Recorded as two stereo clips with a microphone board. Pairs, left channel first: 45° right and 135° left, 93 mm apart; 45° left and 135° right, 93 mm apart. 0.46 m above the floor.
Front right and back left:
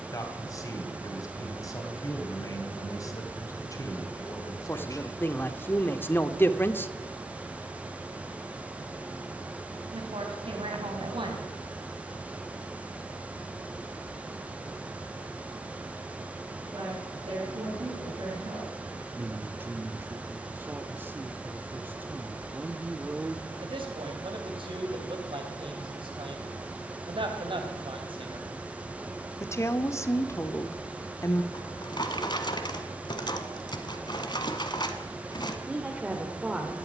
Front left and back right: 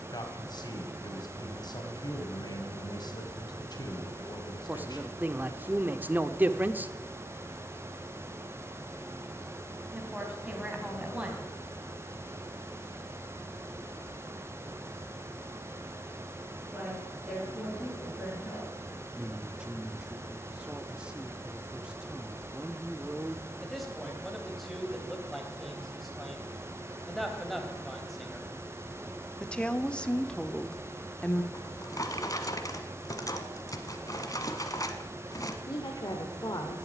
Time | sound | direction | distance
0.1 | a man speaking | 5° left | 2.5 m
4.7 | a man speaking | 85° right | 0.8 m
9.9 | a woman speaking | 150° left | 3.5 m
16.7 | a woman speaking | 155° left | 6.5 m
19.1 | a man speaking | 160° left | 0.7 m
23.6 | a man speaking | 135° left | 2.5 m
29.4 | a woman speaking | 25° right | 0.8 m
31.5 | a drawer | 5° right | 1.1 m
35.7 | a woman speaking | 60° left | 1.3 m